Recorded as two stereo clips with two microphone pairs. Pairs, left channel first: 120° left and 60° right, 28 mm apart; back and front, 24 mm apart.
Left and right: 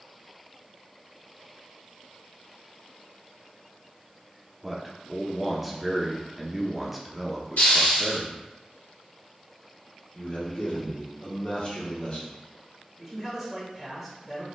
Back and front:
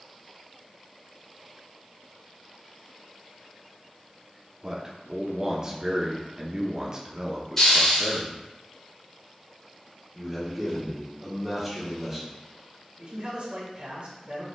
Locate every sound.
4.6 s a man speaking: 15° left, 0.6 m
7.6 s a hiss: 115° left, 2.0 m
10.2 s a man speaking: 85° left, 1.5 m
13.0 s a man speaking: 25° left, 1.9 m